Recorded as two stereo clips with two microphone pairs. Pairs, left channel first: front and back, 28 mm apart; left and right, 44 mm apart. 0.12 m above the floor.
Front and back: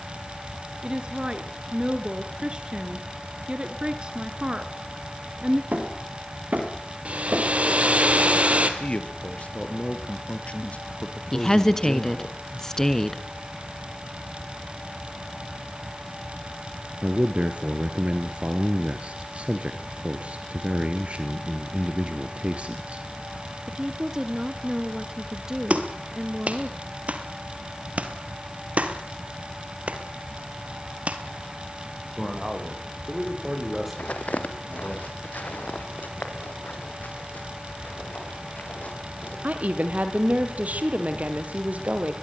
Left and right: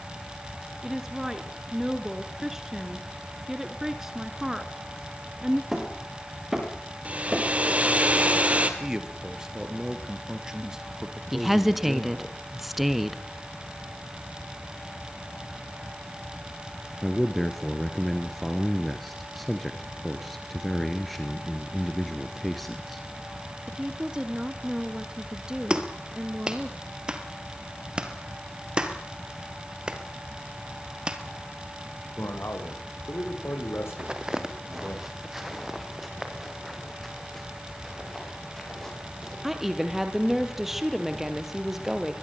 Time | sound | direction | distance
0.8 | a woman speaking | 165° right | 1.8 m
5.7 | hammering | 170° right | 9 m
7.0 | a hair dryer | 145° right | 2.5 m
8.8 | a man speaking | 20° right | 3 m
11.3 | a woman speaking | 10° right | 1.1 m
17.0 | a man speaking | 175° left | 1.8 m
23.7 | a woman speaking | 140° right | 1.2 m
25.7 | a clap | 155° right | 2.5 m
32.2 | a man speaking | 100° left | 8 m
34.0 | footsteps | 20° right | 3 m
39.4 | a woman speaking | 175° right | 3 m